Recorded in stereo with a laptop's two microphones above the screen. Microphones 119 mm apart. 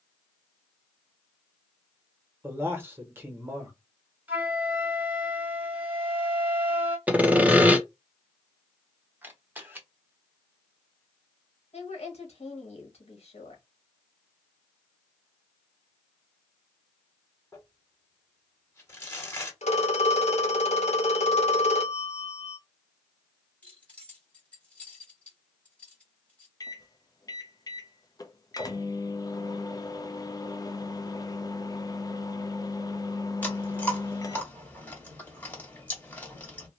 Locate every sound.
2.4 s a man speaking: 20° right (ahead or behind), 0.8 m
4.3 s a flute: 15° right (ahead or behind), 1.6 m
7.1 s sawing: 15° right (ahead or behind), 0.8 m
9.2 s a camera shutter: 15° right (ahead or behind), 0.9 m
11.7 s a woman speaking: 60° left (ahead or behind), 1.1 m
17.5 s crumpling: 20° left (ahead or behind), 1.7 m
19.6 s a phone ringing: 70° left (ahead or behind), 0.8 m
23.6 s keys jangling: 10° left (ahead or behind), 1.4 m
26.6 s a microwave: 30° left (ahead or behind), 0.5 m
33.4 s chewing: 15° left (ahead or behind), 1.6 m